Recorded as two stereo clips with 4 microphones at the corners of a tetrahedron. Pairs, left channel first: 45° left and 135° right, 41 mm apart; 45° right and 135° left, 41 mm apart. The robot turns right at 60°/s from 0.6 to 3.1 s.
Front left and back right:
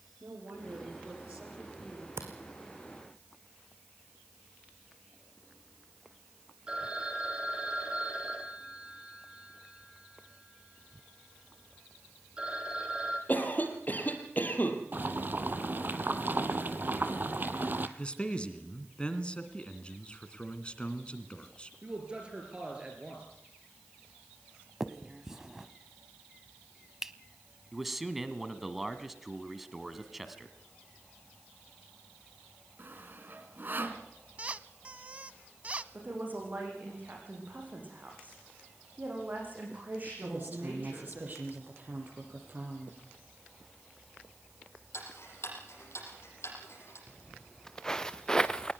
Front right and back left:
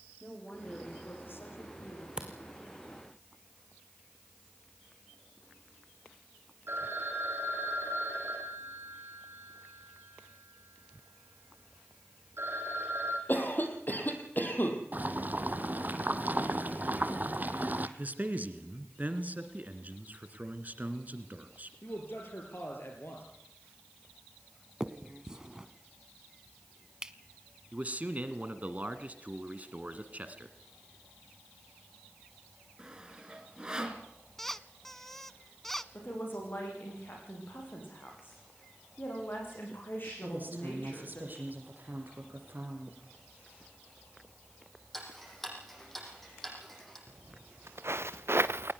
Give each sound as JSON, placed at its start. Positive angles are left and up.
{"t": 0.2, "sound": "a woman speaking", "azimuth_deg": -120, "distance_m": 8.5}
{"t": 2.2, "sound": "a camera shutter", "azimuth_deg": -150, "distance_m": 3.0}
{"t": 6.7, "sound": "a phone ringing", "azimuth_deg": 160, "distance_m": 3.5}
{"t": 13.3, "sound": "a cough", "azimuth_deg": 0, "distance_m": 4.5}
{"t": 14.9, "sound": "boiling", "azimuth_deg": -175, "distance_m": 1.2}
{"t": 18.0, "sound": "a man speaking", "azimuth_deg": 105, "distance_m": 2.0}
{"t": 21.8, "sound": "a man speaking", "azimuth_deg": -70, "distance_m": 3.5}
{"t": 24.8, "sound": "a finger snap", "azimuth_deg": 170, "distance_m": 0.8}
{"t": 27.7, "sound": "a man speaking", "azimuth_deg": 140, "distance_m": 1.7}
{"t": 32.8, "sound": "sawing", "azimuth_deg": -155, "distance_m": 2.5}
{"t": 34.4, "sound": "a squeak", "azimuth_deg": -115, "distance_m": 0.7}
{"t": 35.9, "sound": "a woman speaking", "azimuth_deg": -85, "distance_m": 10.0}
{"t": 40.2, "sound": "a woman speaking", "azimuth_deg": 180, "distance_m": 6.0}
{"t": 44.9, "sound": "ticking", "azimuth_deg": 40, "distance_m": 6.5}
{"t": 47.1, "sound": "footsteps", "azimuth_deg": 125, "distance_m": 1.9}